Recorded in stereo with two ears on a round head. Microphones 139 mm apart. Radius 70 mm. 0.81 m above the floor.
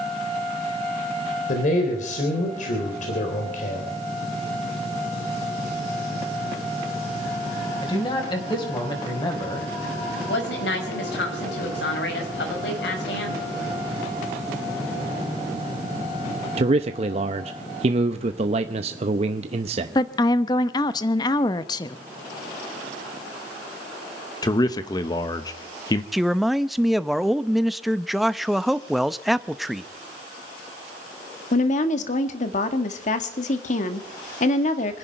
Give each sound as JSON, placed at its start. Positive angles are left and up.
{"t": 1.5, "sound": "a man speaking", "side_deg": 55, "distance_m": 3.5}
{"t": 7.8, "sound": "a man speaking", "side_deg": 30, "distance_m": 4.5}
{"t": 10.3, "sound": "a woman speaking", "side_deg": 80, "distance_m": 4.5}
{"t": 16.6, "sound": "a man speaking", "side_deg": -40, "distance_m": 0.7}
{"t": 19.9, "sound": "a woman speaking", "side_deg": 25, "distance_m": 0.7}
{"t": 24.4, "sound": "a man speaking", "side_deg": 25, "distance_m": 1.0}
{"t": 26.1, "sound": "a man speaking", "side_deg": 0, "distance_m": 0.5}
{"t": 31.5, "sound": "a woman speaking", "side_deg": 50, "distance_m": 1.5}